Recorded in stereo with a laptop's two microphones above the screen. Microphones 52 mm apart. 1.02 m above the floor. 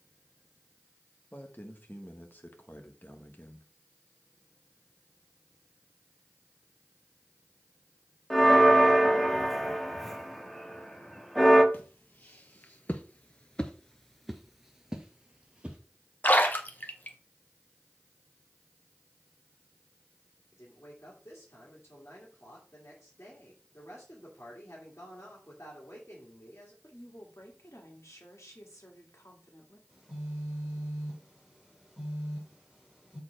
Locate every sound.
1.3 s a man speaking: 40° left (ahead or behind), 1.0 m
8.3 s a bell: 5° left (ahead or behind), 0.8 m
11.7 s footsteps: 40° left (ahead or behind), 1.7 m; by 15.8 s 20° right (ahead or behind), 1.5 m
16.2 s a splash: 35° left (ahead or behind), 0.8 m
20.5 s a man speaking: 55° left (ahead or behind), 2 m
26.8 s a woman speaking: 75° left (ahead or behind), 1.9 m
29.9 s a phone buzzing: centre (ahead or behind), 3.5 m